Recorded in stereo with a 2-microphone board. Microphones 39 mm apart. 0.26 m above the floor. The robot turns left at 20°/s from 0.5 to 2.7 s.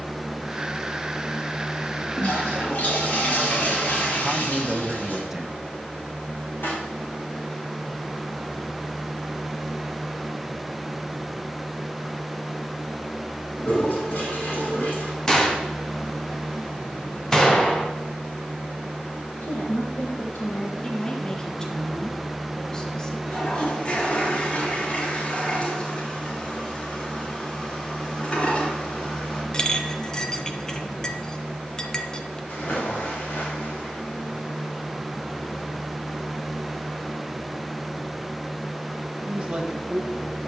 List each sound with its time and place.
2.2 s a toilet flushing: 35° left (ahead or behind), 5.5 m; by 5.2 s 45° left (ahead or behind), 5.5 m
4.2 s a man speaking: 15° right (ahead or behind), 1.2 m
6.6 s a snare drum: 65° left (ahead or behind), 4.5 m
13.6 s a toilet flushing: 55° left (ahead or behind), 5.5 m
15.3 s a gunshot: 20° left (ahead or behind), 2 m
19.4 s a woman speaking: 60° left (ahead or behind), 6.5 m
20.8 s a woman speaking: 20° left (ahead or behind), 1.8 m
23.3 s a toilet flushing: 35° left (ahead or behind), 4 m
29.5 s a clink: 15° left (ahead or behind), 1.0 m
32.5 s a splash: 65° left (ahead or behind), 4.5 m
39.3 s a man speaking: 25° right (ahead or behind), 1.9 m